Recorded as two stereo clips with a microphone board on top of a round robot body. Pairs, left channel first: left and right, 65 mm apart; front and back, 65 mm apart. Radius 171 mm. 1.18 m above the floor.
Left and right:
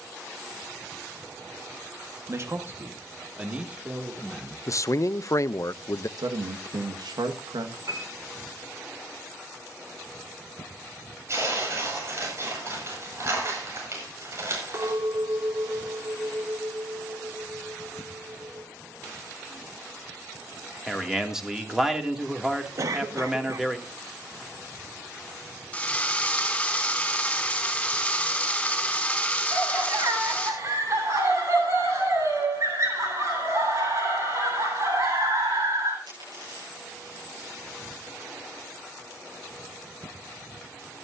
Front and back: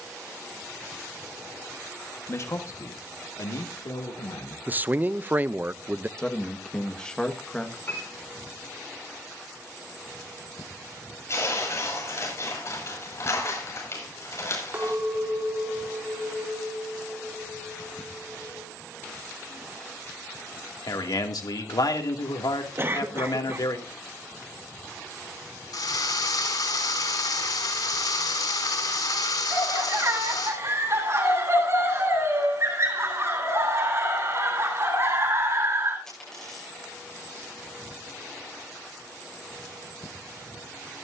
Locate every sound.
2.3 s a man speaking: 50° right, 1.4 m; by 4.6 s 10° right, 2.5 m
4.7 s a man speaking: 120° left, 0.6 m
6.2 s a man speaking: 80° right, 1.5 m
7.9 s a piano: 60° right, 4 m
11.3 s tearing paper: 45° right, 5.5 m
14.7 s a clink: 125° right, 3.5 m
20.9 s a man speaking: 10° right, 2.5 m
22.8 s a cough: 125° right, 1.5 m
25.7 s a drill: 20° left, 4.5 m
29.5 s laughter: 135° right, 9.5 m
36.1 s a dropped coin: 85° right, 10 m